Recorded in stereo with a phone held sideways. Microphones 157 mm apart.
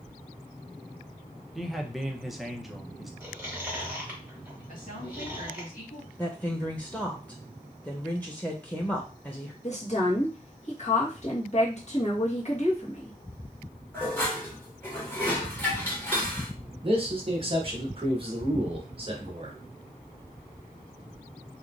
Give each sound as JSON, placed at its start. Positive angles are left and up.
{"t": 1.6, "sound": "a man speaking", "side_deg": 0, "distance_m": 0.6}
{"t": 3.2, "sound": "chewing", "side_deg": -10, "distance_m": 1.4}
{"t": 4.7, "sound": "a woman speaking", "side_deg": 60, "distance_m": 2.0}
{"t": 6.2, "sound": "a woman speaking", "side_deg": 10, "distance_m": 0.6}
{"t": 9.6, "sound": "a woman speaking", "side_deg": 45, "distance_m": 1.4}
{"t": 13.9, "sound": "dishes clattering", "side_deg": 15, "distance_m": 1.6}
{"t": 16.8, "sound": "a man speaking", "side_deg": -35, "distance_m": 1.2}